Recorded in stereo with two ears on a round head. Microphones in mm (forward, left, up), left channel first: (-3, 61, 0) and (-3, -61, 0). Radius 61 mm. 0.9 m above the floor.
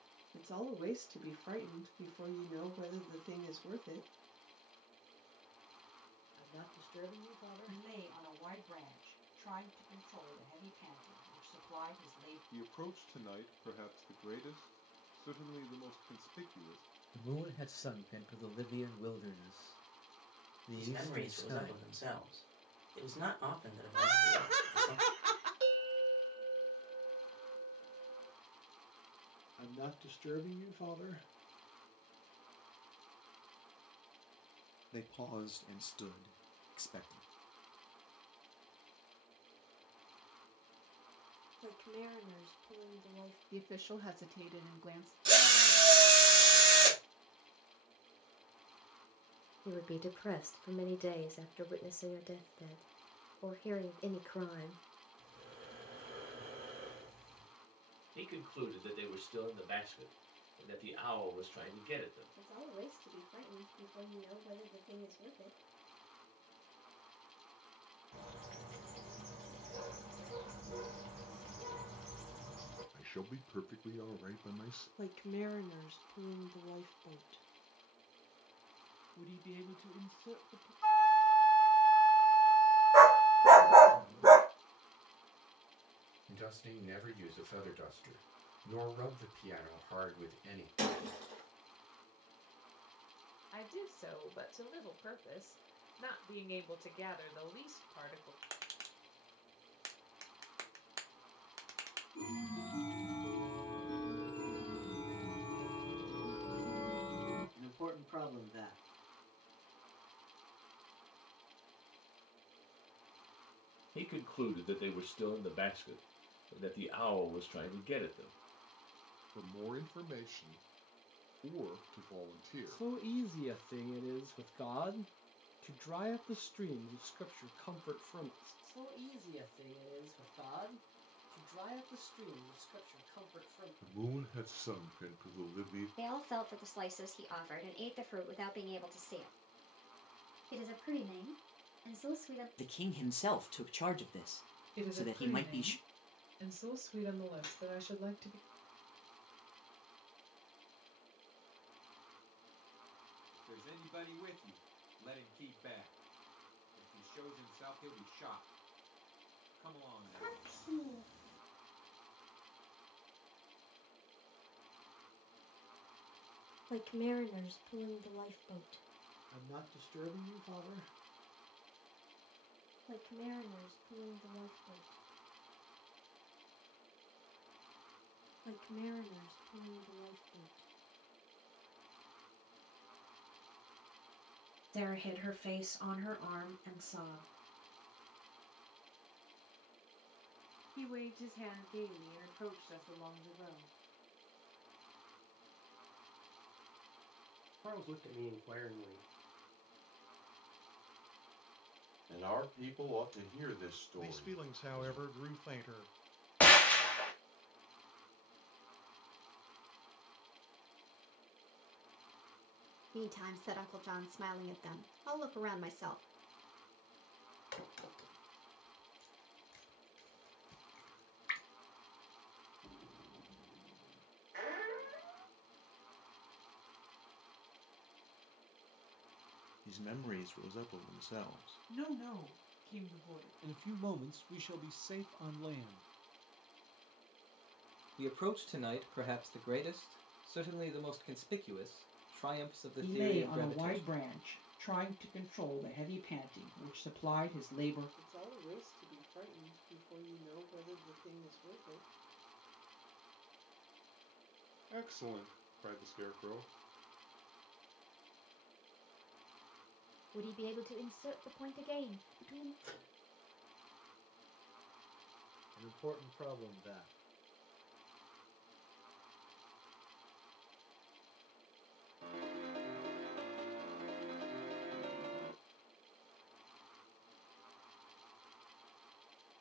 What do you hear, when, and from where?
0.3 s a woman speaking: 30° right (ahead or behind), 1.5 m
6.4 s a man speaking: 55° left (ahead or behind), 1.0 m
7.7 s a woman speaking: 35° right (ahead or behind), 2.5 m
12.5 s a man speaking: 20° left (ahead or behind), 0.6 m
17.1 s a man speaking: 25° left (ahead or behind), 0.6 m
20.8 s a man speaking: 40° right (ahead or behind), 2 m
23.9 s laughter: 50° right (ahead or behind), 0.6 m
25.6 s a bell: 45° right (ahead or behind), 1.7 m
29.6 s a man speaking: 55° left (ahead or behind), 0.8 m
34.9 s a man speaking: 35° left (ahead or behind), 0.5 m
41.6 s a woman speaking: 45° right (ahead or behind), 1.2 m
43.5 s a woman speaking: 25° right (ahead or behind), 0.7 m
45.2 s a drill: 35° right (ahead or behind), 1.0 m
49.6 s a woman speaking: 15° left (ahead or behind), 0.7 m
55.2 s breathing: 75° right (ahead or behind), 1.5 m
58.1 s a man speaking: 55° right (ahead or behind), 2.5 m
62.4 s a woman speaking: 40° right (ahead or behind), 2 m
68.1 s a bird: 50° right (ahead or behind), 1.6 m
72.9 s a man speaking: 5° left (ahead or behind), 0.5 m
75.0 s a woman speaking: 50° left (ahead or behind), 0.6 m
79.2 s a woman speaking: 10° left (ahead or behind), 0.8 m
80.8 s a flute: 5° left (ahead or behind), 1.2 m
82.9 s a dog barking: 25° right (ahead or behind), 0.7 m
86.3 s a man speaking: 55° right (ahead or behind), 2.5 m
90.8 s breaking glass: 55° right (ahead or behind), 2 m
93.5 s a woman speaking: 20° left (ahead or behind), 0.8 m
98.4 s tapping: 25° right (ahead or behind), 0.7 m
102.2 s a chime: 25° left (ahead or behind), 1.4 m
107.5 s a man speaking: 40° right (ahead or behind), 2.5 m
114.0 s a man speaking: 50° left (ahead or behind), 0.7 m
119.3 s a man speaking: 25° right (ahead or behind), 0.6 m
122.7 s a man speaking: 10° left (ahead or behind), 0.5 m
128.6 s a man speaking: 35° right (ahead or behind), 1.8 m
133.8 s a man speaking: 20° right (ahead or behind), 0.7 m
136.0 s a woman speaking: 5° left (ahead or behind), 1.4 m
140.5 s a woman speaking: 15° right (ahead or behind), 1.9 m
142.6 s a man speaking: 40° left (ahead or behind), 0.7 m
144.8 s a woman speaking: 50° right (ahead or behind), 1.5 m
147.4 s dripping: 30° left (ahead or behind), 1.0 m
153.3 s a man speaking: 15° right (ahead or behind), 1.7 m
160.1 s a child speaking: 25° left (ahead or behind), 1.2 m
166.7 s a woman speaking: 45° left (ahead or behind), 0.9 m
169.3 s a man speaking: 30° right (ahead or behind), 1.1 m
172.9 s a woman speaking: 20° right (ahead or behind), 1.2 m
178.4 s a woman speaking: 65° left (ahead or behind), 0.8 m
184.7 s a woman speaking: 45° right (ahead or behind), 2.0 m
190.8 s a woman speaking: 15° left (ahead or behind), 1.6 m
197.6 s a man speaking: 25° right (ahead or behind), 0.9 m
202.1 s a man speaking: 50° right (ahead or behind), 1.9 m
204.0 s a man speaking: 5° left (ahead or behind), 0.6 m
206.4 s a gunshot: 10° left (ahead or behind), 0.7 m
212.9 s a woman speaking: 30° right (ahead or behind), 0.8 m
217.5 s a crack: 75° left (ahead or behind), 1.0 m
222.6 s a splash: 30° left (ahead or behind), 1.0 m
224.3 s a squeak: 70° right (ahead or behind), 0.9 m
229.7 s a man speaking: 45° left (ahead or behind), 0.6 m
231.7 s a woman speaking: 5° left (ahead or behind), 1.8 m
233.4 s a man speaking: 35° right (ahead or behind), 0.5 m
238.0 s a man speaking: 40° right (ahead or behind), 1.0 m
242.8 s a woman speaking: 40° left (ahead or behind), 0.8 m
248.0 s a woman speaking: 25° right (ahead or behind), 1.9 m
254.7 s a man speaking: 40° right (ahead or behind), 0.7 m
260.1 s a woman speaking: 10° left (ahead or behind), 0.7 m
262.6 s a microwave: 10° right (ahead or behind), 2 m
265.6 s a man speaking: 5° right (ahead or behind), 0.7 m
272.0 s a piano: 45° right (ahead or behind), 0.6 m